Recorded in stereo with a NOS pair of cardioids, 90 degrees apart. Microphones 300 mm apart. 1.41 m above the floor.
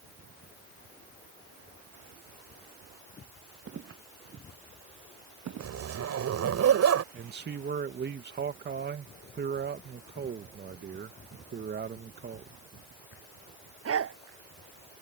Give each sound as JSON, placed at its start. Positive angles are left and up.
{"t": 3.7, "sound": "footsteps", "azimuth_deg": -45}
{"t": 5.6, "sound": "a zipper", "azimuth_deg": -55}
{"t": 7.1, "sound": "a man speaking", "azimuth_deg": -35}
{"t": 13.8, "sound": "a dog barking", "azimuth_deg": -50}